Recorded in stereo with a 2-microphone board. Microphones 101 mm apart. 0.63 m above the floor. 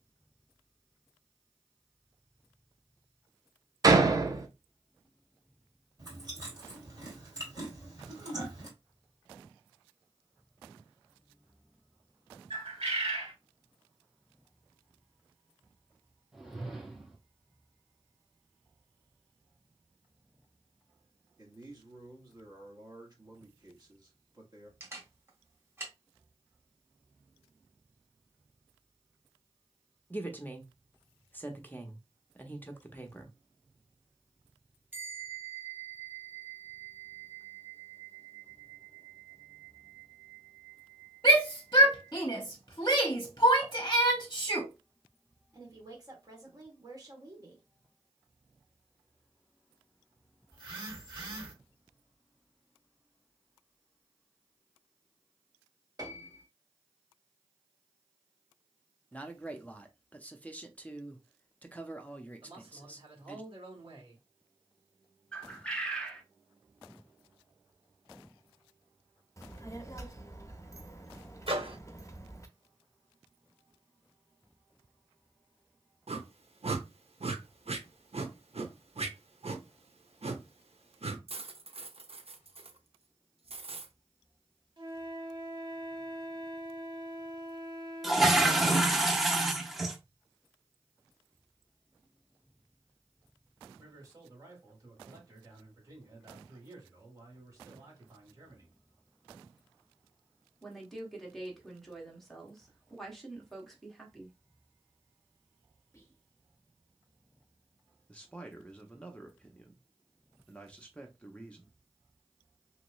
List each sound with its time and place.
3.8 s a door slam: 35° right (ahead or behind), 0.6 m
6.0 s chewing: 40° right (ahead or behind), 2.5 m
12.5 s a bird: 65° right (ahead or behind), 2.0 m
16.3 s a whoosh: 5° right (ahead or behind), 0.9 m
21.4 s a man speaking: 40° right (ahead or behind), 1.2 m
24.8 s a camera shutter: 25° right (ahead or behind), 1.6 m
30.1 s a woman speaking: 15° left (ahead or behind), 0.6 m
34.9 s a bell: 20° right (ahead or behind), 0.6 m
41.2 s a shout: 35° left (ahead or behind), 0.9 m
45.5 s a woman speaking: 35° right (ahead or behind), 1.7 m
50.5 s a phone buzzing: 45° right (ahead or behind), 2 m
56.0 s a piano: 35° right (ahead or behind), 0.8 m
59.1 s a man speaking: 15° left (ahead or behind), 0.5 m
62.4 s a man speaking: 65° right (ahead or behind), 1.8 m
65.3 s a bird: 10° left (ahead or behind), 0.6 m
69.4 s a child speaking: 30° left (ahead or behind), 0.7 m
71.5 s a microwave: 65° right (ahead or behind), 2 m
76.1 s a whoosh: 75° right (ahead or behind), 0.7 m
81.3 s cutlery clinking: 65° right (ahead or behind), 0.5 m
84.8 s a flute: 45° right (ahead or behind), 0.9 m
88.0 s a toilet flushing: centre (ahead or behind), 0.5 m
93.8 s a man speaking: 35° right (ahead or behind), 2.5 m
100.6 s a woman speaking: centre (ahead or behind), 1.0 m
105.9 s whispering: 25° left (ahead or behind), 1.2 m
108.1 s a man speaking: 10° left (ahead or behind), 0.5 m